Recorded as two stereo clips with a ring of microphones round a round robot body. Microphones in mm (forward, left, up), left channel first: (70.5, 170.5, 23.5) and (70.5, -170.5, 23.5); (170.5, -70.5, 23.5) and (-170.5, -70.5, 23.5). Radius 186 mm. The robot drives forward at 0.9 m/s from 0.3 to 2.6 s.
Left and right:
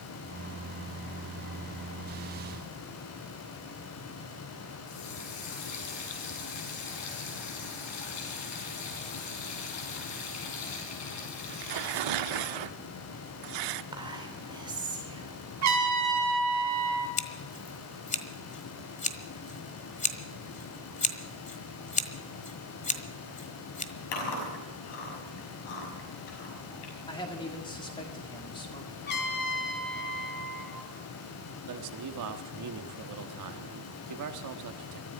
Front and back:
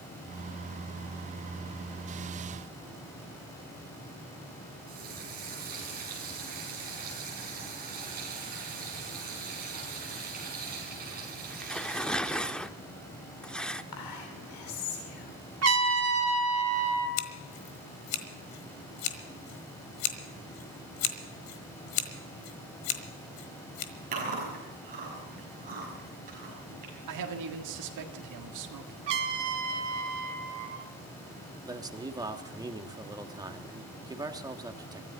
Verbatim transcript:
Suspected him of smoking. Let us leave off dreaming for a little time. Give ourselves up to technique.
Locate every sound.
4.9 s a running tap: 110° left, 5 m
11.5 s tearing paper: 90° right, 0.7 m
13.9 s whispering: 15° right, 3 m
15.6 s a trumpet: 135° right, 2.5 m
17.2 s scissors: 20° left, 1.4 m
24.1 s chewing: 110° left, 6.5 m
27.1 s a man speaking: 165° left, 1.8 m
29.1 s a trumpet: 155° left, 1.8 m
31.7 s a man speaking: 105° right, 1.5 m